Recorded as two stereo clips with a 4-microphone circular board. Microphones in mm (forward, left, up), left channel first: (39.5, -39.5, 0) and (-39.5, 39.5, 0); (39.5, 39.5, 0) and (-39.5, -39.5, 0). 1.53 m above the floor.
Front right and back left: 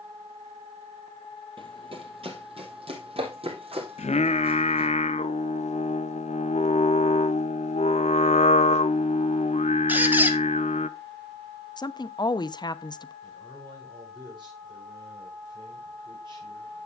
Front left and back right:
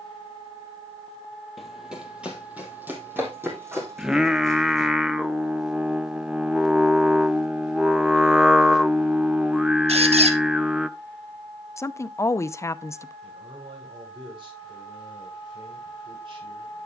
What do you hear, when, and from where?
1.6 s running footsteps: 135° left, 2.5 m; by 4.9 s 165° left, 4.5 m
4.0 s singing: 50° right, 0.6 m
9.9 s a squeak: 150° right, 1.0 m
11.8 s a woman speaking: 10° right, 0.5 m
13.2 s a man speaking: straight behind, 5 m